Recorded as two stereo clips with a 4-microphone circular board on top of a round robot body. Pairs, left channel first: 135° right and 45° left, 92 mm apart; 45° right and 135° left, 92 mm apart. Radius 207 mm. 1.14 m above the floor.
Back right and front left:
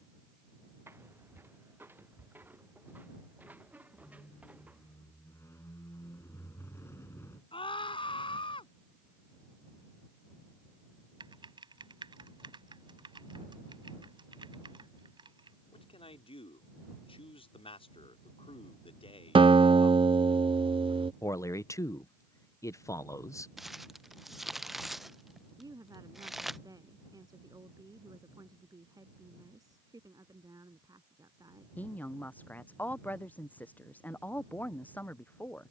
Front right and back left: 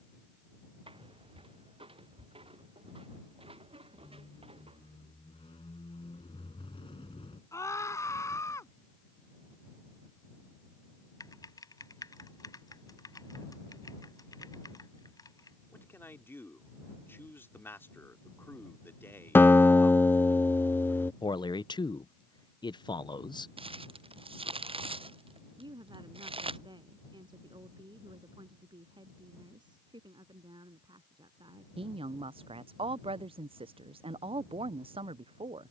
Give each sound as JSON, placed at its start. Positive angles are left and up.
{"t": 0.9, "sound": "footsteps", "azimuth_deg": 110}
{"t": 4.0, "sound": "a squeak", "azimuth_deg": -70}
{"t": 7.5, "sound": "a scream", "azimuth_deg": -105}
{"t": 11.2, "sound": "typing on a keyboard", "azimuth_deg": 5}
{"t": 15.7, "sound": "a man speaking", "azimuth_deg": -110}
{"t": 19.4, "sound": "a guitar", "azimuth_deg": 20}
{"t": 21.2, "sound": "a man speaking", "azimuth_deg": -80}
{"t": 23.6, "sound": "crumpling", "azimuth_deg": 135}
{"t": 25.6, "sound": "a woman speaking", "azimuth_deg": 100}
{"t": 31.8, "sound": "a woman speaking", "azimuth_deg": 155}